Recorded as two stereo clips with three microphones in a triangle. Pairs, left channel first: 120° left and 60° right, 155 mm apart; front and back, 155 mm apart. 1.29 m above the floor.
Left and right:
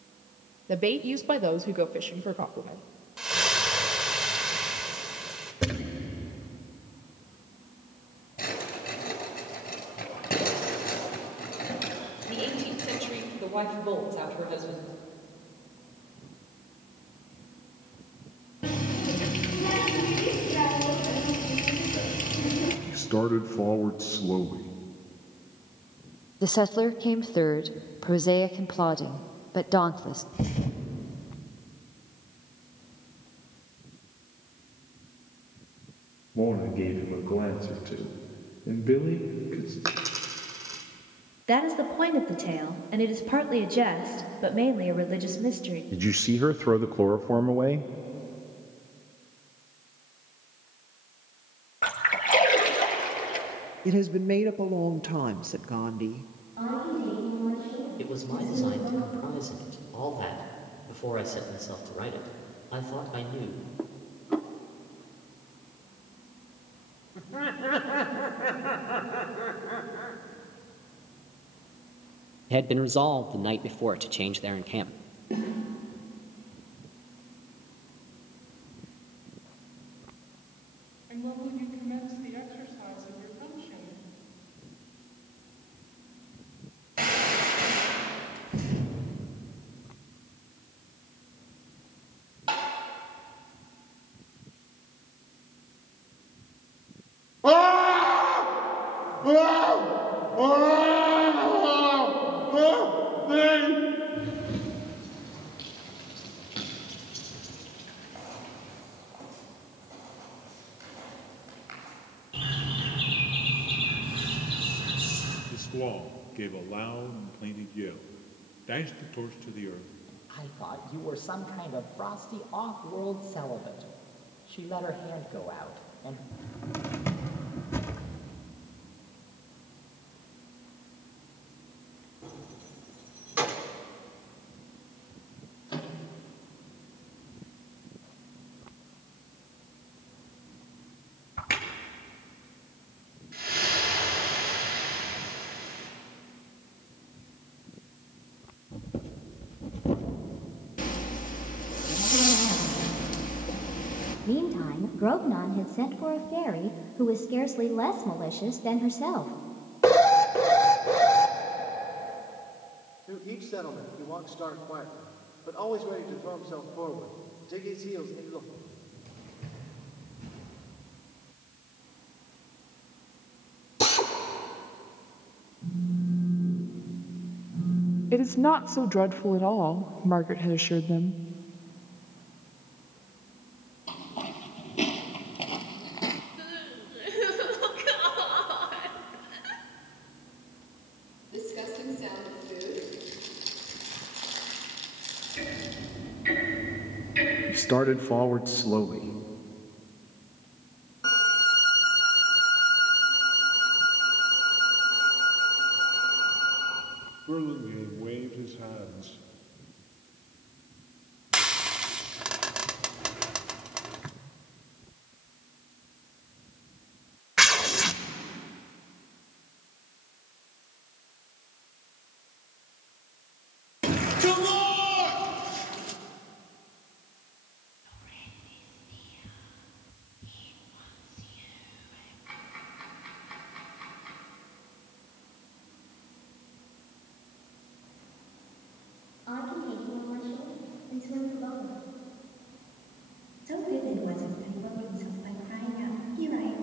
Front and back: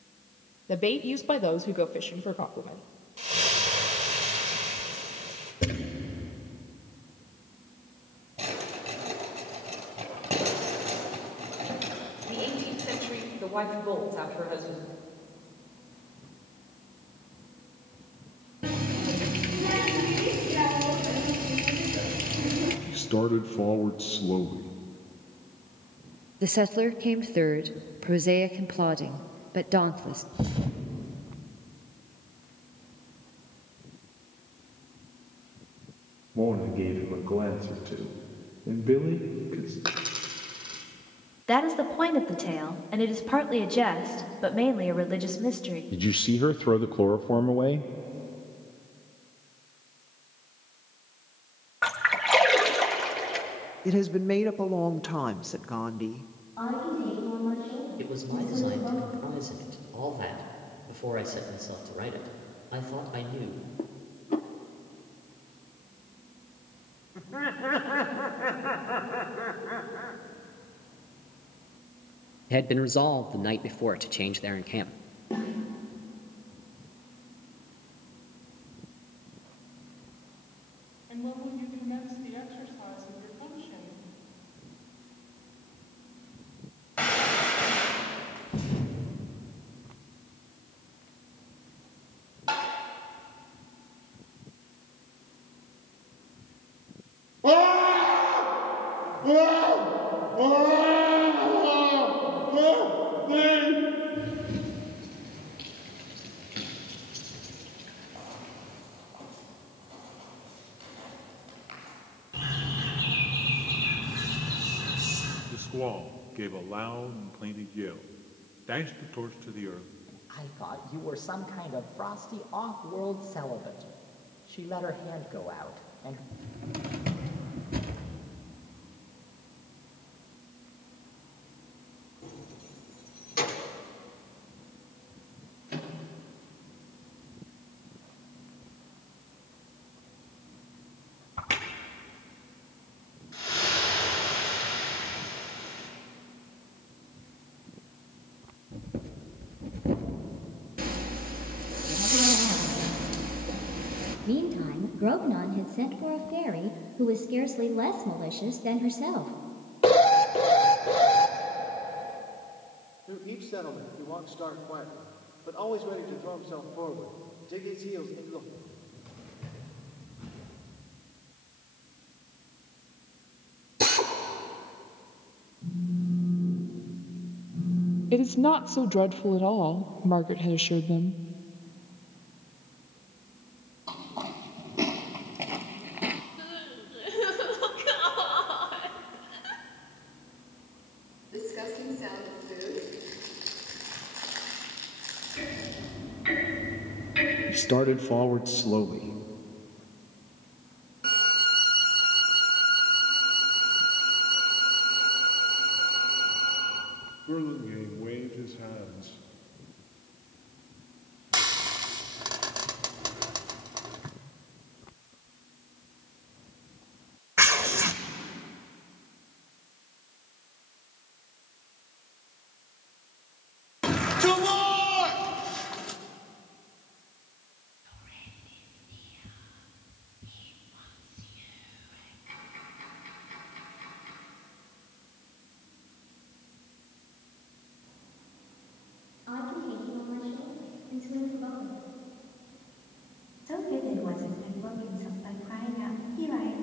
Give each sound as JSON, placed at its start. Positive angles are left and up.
{"t": 0.7, "sound": "a woman speaking", "azimuth_deg": -35, "distance_m": 0.8}
{"t": 3.2, "sound": "a splash", "azimuth_deg": -145, "distance_m": 1.8}
{"t": 5.6, "sound": "a thud", "azimuth_deg": 30, "distance_m": 3.0}
{"t": 8.4, "sound": "a drawer", "azimuth_deg": 135, "distance_m": 5.0}
{"t": 12.2, "sound": "a woman speaking", "azimuth_deg": -105, "distance_m": 5.0}
{"t": 18.6, "sound": "a running tap", "azimuth_deg": 155, "distance_m": 1.6}
{"t": 22.9, "sound": "a man speaking", "azimuth_deg": 50, "distance_m": 1.0}
{"t": 26.4, "sound": "a woman speaking", "azimuth_deg": -175, "distance_m": 0.6}
{"t": 30.3, "sound": "a thud", "azimuth_deg": 130, "distance_m": 1.8}
{"t": 36.4, "sound": "a man speaking", "azimuth_deg": 130, "distance_m": 1.9}
{"t": 39.9, "sound": "a dropped coin", "azimuth_deg": -125, "distance_m": 2.5}
{"t": 41.5, "sound": "a woman speaking", "azimuth_deg": -85, "distance_m": 1.7}
{"t": 45.9, "sound": "a man speaking", "azimuth_deg": -5, "distance_m": 0.6}
{"t": 51.8, "sound": "a splash", "azimuth_deg": 90, "distance_m": 2.0}
{"t": 53.9, "sound": "a woman speaking", "azimuth_deg": -90, "distance_m": 0.5}
{"t": 56.6, "sound": "a woman speaking", "azimuth_deg": -70, "distance_m": 9.0}
{"t": 58.0, "sound": "a man speaking", "azimuth_deg": 160, "distance_m": 4.0}
{"t": 63.8, "sound": "dishes clattering", "azimuth_deg": 35, "distance_m": 1.4}
{"t": 67.2, "sound": "laughter", "azimuth_deg": 75, "distance_m": 3.5}
{"t": 72.5, "sound": "a man speaking", "azimuth_deg": -15, "distance_m": 0.5}
{"t": 75.3, "sound": "a snare drum", "azimuth_deg": -75, "distance_m": 8.5}
{"t": 81.1, "sound": "a woman speaking", "azimuth_deg": -50, "distance_m": 4.5}
{"t": 87.0, "sound": "a gunshot", "azimuth_deg": -80, "distance_m": 4.5}
{"t": 88.5, "sound": "a thud", "azimuth_deg": -50, "distance_m": 3.5}
{"t": 92.5, "sound": "tapping", "azimuth_deg": -120, "distance_m": 6.5}
{"t": 97.4, "sound": "a scream", "azimuth_deg": -155, "distance_m": 3.5}
{"t": 104.1, "sound": "running footsteps", "azimuth_deg": -155, "distance_m": 5.0}
{"t": 108.2, "sound": "writing", "azimuth_deg": -130, "distance_m": 9.0}
{"t": 112.3, "sound": "a bird", "azimuth_deg": -115, "distance_m": 4.0}
{"t": 115.5, "sound": "a man speaking", "azimuth_deg": 105, "distance_m": 1.4}
{"t": 120.1, "sound": "a man speaking", "azimuth_deg": 65, "distance_m": 1.8}
{"t": 126.3, "sound": "a cupboard door", "azimuth_deg": -165, "distance_m": 1.7}
{"t": 132.2, "sound": "keys jangling", "azimuth_deg": 20, "distance_m": 2.5}
{"t": 135.7, "sound": "a microwave", "azimuth_deg": 180, "distance_m": 3.0}
{"t": 141.4, "sound": "a crack", "azimuth_deg": 135, "distance_m": 2.5}
{"t": 143.3, "sound": "a splash", "azimuth_deg": -70, "distance_m": 7.0}
{"t": 148.7, "sound": "breathing", "azimuth_deg": 165, "distance_m": 1.5}
{"t": 150.8, "sound": "a zipper", "azimuth_deg": 155, "distance_m": 1.7}
{"t": 154.3, "sound": "a woman speaking", "azimuth_deg": -165, "distance_m": 1.7}
{"t": 159.8, "sound": "an alarm", "azimuth_deg": 50, "distance_m": 2.5}
{"t": 163.1, "sound": "a man speaking", "azimuth_deg": 55, "distance_m": 4.0}
{"t": 168.6, "sound": "a cupboard door", "azimuth_deg": -100, "distance_m": 9.5}
{"t": 173.8, "sound": "a drill", "azimuth_deg": 170, "distance_m": 2.0}
{"t": 175.6, "sound": "a phone buzzing", "azimuth_deg": -150, "distance_m": 7.0}
{"t": 178.1, "sound": "a woman speaking", "azimuth_deg": 45, "distance_m": 0.6}
{"t": 183.9, "sound": "footsteps", "azimuth_deg": 115, "distance_m": 2.5}
{"t": 186.4, "sound": "crying", "azimuth_deg": -55, "distance_m": 1.7}
{"t": 191.3, "sound": "crumpling", "azimuth_deg": -105, "distance_m": 4.5}
{"t": 195.4, "sound": "ticking", "azimuth_deg": -95, "distance_m": 10.0}
{"t": 197.5, "sound": "a man speaking", "azimuth_deg": 45, "distance_m": 1.0}
{"t": 201.0, "sound": "a violin", "azimuth_deg": -175, "distance_m": 1.6}
{"t": 207.3, "sound": "a man speaking", "azimuth_deg": -20, "distance_m": 1.7}
{"t": 211.3, "sound": "frying", "azimuth_deg": -140, "distance_m": 0.9}
{"t": 217.4, "sound": "tearing paper", "azimuth_deg": -145, "distance_m": 1.0}
{"t": 223.8, "sound": "a shout", "azimuth_deg": -85, "distance_m": 3.0}
{"t": 227.8, "sound": "whispering", "azimuth_deg": 155, "distance_m": 1.4}
{"t": 232.3, "sound": "ticking", "azimuth_deg": -145, "distance_m": 9.0}
{"t": 239.3, "sound": "a woman speaking", "azimuth_deg": 175, "distance_m": 6.5}
{"t": 243.5, "sound": "a woman speaking", "azimuth_deg": -75, "distance_m": 9.5}